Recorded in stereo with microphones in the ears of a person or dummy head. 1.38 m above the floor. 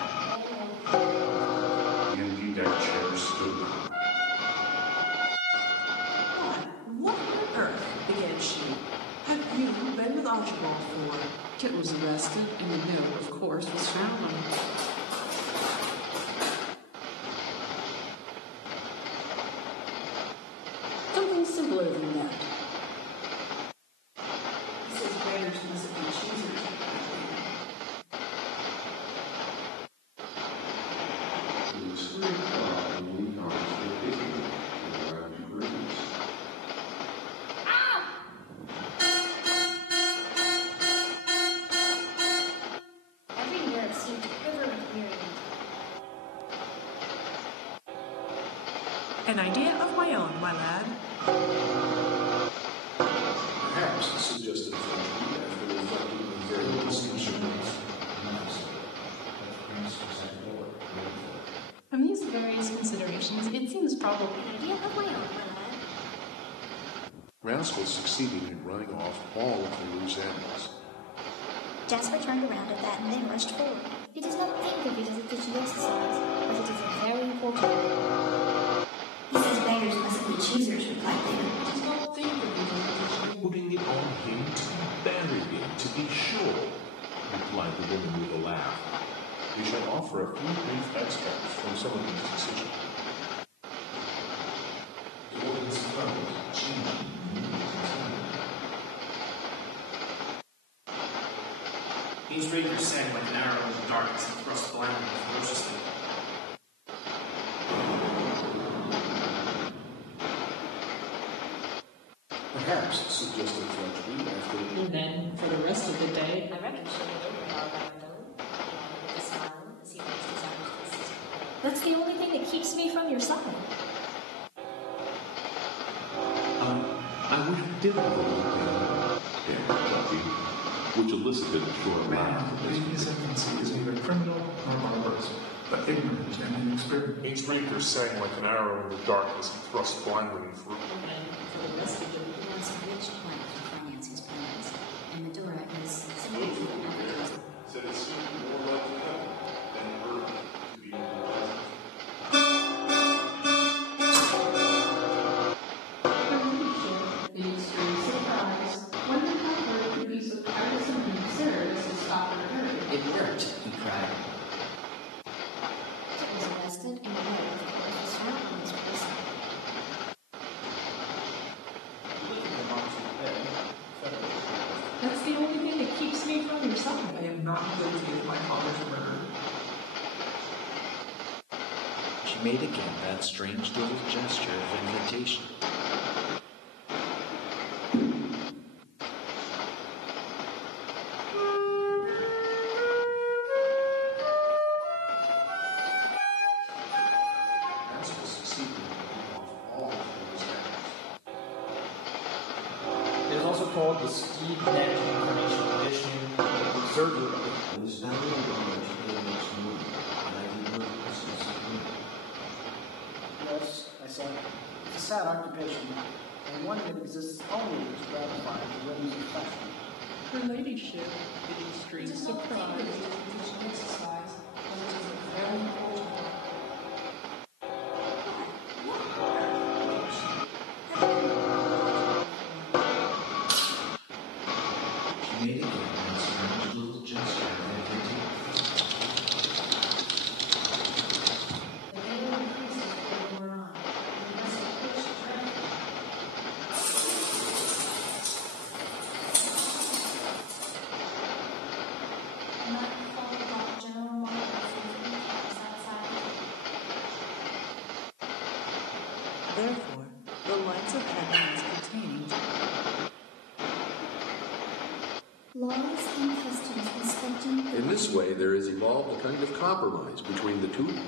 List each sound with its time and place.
0.2 s a woman speaking: 80° right, 3.5 m
2.1 s a man speaking: 55° right (ahead or behind), 1.9 m
3.9 s a trumpet: 70° right (ahead or behind), 3.5 m
6.3 s a woman speaking: 90° right, 1.2 m
11.6 s a woman speaking: 70° right (ahead or behind), 0.8 m
14.5 s footsteps: 55° right (ahead or behind), 2.5 m; by 16.6 s 15° right (ahead or behind), 2.5 m
21.1 s a woman speaking: 20° left (ahead or behind), 0.9 m
24.8 s a woman speaking: 40° right (ahead or behind), 2.5 m
31.7 s a man speaking: 35° right (ahead or behind), 3 m
37.7 s a shout: 30° left (ahead or behind), 0.5 m
39.0 s an alarm: 45° right (ahead or behind), 2.5 m
43.4 s a woman speaking: 35° left (ahead or behind), 1.0 m
49.3 s a woman speaking: 70° left (ahead or behind), 0.6 m
53.6 s a man speaking: 10° right (ahead or behind), 1.7 m
56.6 s a man speaking: 25° right (ahead or behind), 3 m
61.9 s a woman speaking: 70° left (ahead or behind), 0.7 m
64.4 s a woman speaking: 40° left (ahead or behind), 0.6 m
67.4 s a man speaking: 35° left (ahead or behind), 0.6 m
71.9 s a woman speaking: 75° left (ahead or behind), 0.5 m
74.2 s a woman speaking: 40° right (ahead or behind), 0.6 m
79.3 s a woman speaking: 50° right (ahead or behind), 2.5 m
81.6 s a woman speaking: 45° right (ahead or behind), 2.5 m
83.4 s a man speaking: 45° left (ahead or behind), 0.5 m
89.5 s a man speaking: 35° right (ahead or behind), 1.1 m
95.3 s a man speaking: 75° right (ahead or behind), 4.5 m
102.3 s a man speaking: 85° right, 2 m
107.7 s an explosion: 50° right (ahead or behind), 3 m
112.5 s a man speaking: 50° right (ahead or behind), 3 m
114.7 s a woman speaking: 45° right (ahead or behind), 0.5 m
116.5 s a woman speaking: 5° left (ahead or behind), 1.7 m
121.6 s a woman speaking: 70° right (ahead or behind), 0.8 m
126.6 s a man speaking: 45° right (ahead or behind), 0.6 m
132.1 s a man speaking: 80° right, 1.9 m
137.2 s a man speaking: 20° right (ahead or behind), 0.9 m
140.9 s a woman speaking: 80° right, 2.5 m
142.4 s a woman speaking: 50° right (ahead or behind), 1.0 m
146.3 s a man speaking: 85° right, 2.5 m
152.3 s an alarm: 45° right (ahead or behind), 3.5 m
154.1 s a gunshot: 85° right, 0.5 m
156.3 s a woman speaking: 85° right, 2.5 m
162.9 s a man speaking: 40° right (ahead or behind), 2.5 m
166.2 s a woman speaking: 75° right (ahead or behind), 0.9 m
172.1 s a man speaking: 30° right (ahead or behind), 1.4 m
175.0 s a woman speaking: 15° right (ahead or behind), 1.3 m
177.2 s a woman speaking: 75° right (ahead or behind), 2.5 m
182.3 s a man speaking: 40° left (ahead or behind), 0.6 m
187.9 s a thud: 35° right (ahead or behind), 4 m
191.3 s a flute: 60° right (ahead or behind), 1.5 m
197.8 s a man speaking: 75° right (ahead or behind), 2.5 m
203.3 s a man speaking: 10° right (ahead or behind), 0.8 m
207.6 s a man speaking: 60° right (ahead or behind), 3.5 m
213.4 s a man speaking: 10° right (ahead or behind), 1.0 m
220.3 s a woman speaking: 45° right (ahead or behind), 0.7 m
222.0 s a woman speaking: 55° right (ahead or behind), 2 m
228.2 s a woman speaking: 60° right (ahead or behind), 3 m
233.5 s chewing: 40° right (ahead or behind), 1.2 m
235.2 s a man speaking: 55° right (ahead or behind), 1.5 m
238.3 s typing on a keyboard: 50° right (ahead or behind), 0.7 m
241.9 s a woman speaking: 35° right (ahead or behind), 4 m
246.7 s a bird: 20° right (ahead or behind), 1.9 m
252.6 s a woman speaking: 30° right (ahead or behind), 2.5 m
259.5 s a woman speaking: 50° left (ahead or behind), 0.5 m
261.3 s a bird: 60° right (ahead or behind), 2 m
265.5 s a woman speaking: 45° right (ahead or behind), 1.1 m
267.7 s a man speaking: 50° left (ahead or behind), 0.7 m